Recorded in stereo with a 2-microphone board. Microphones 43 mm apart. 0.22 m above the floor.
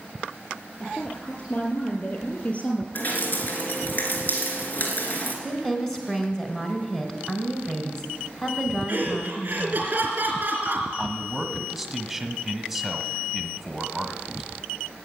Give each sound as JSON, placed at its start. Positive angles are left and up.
{"t": 0.8, "sound": "a woman speaking", "side_deg": 35, "distance_m": 5.0}
{"t": 3.0, "sound": "dripping", "side_deg": 45, "distance_m": 2.5}
{"t": 5.4, "sound": "a woman speaking", "side_deg": 25, "distance_m": 1.5}
{"t": 8.9, "sound": "laughter", "side_deg": -45, "distance_m": 3.5}
{"t": 11.0, "sound": "a man speaking", "side_deg": -5, "distance_m": 1.5}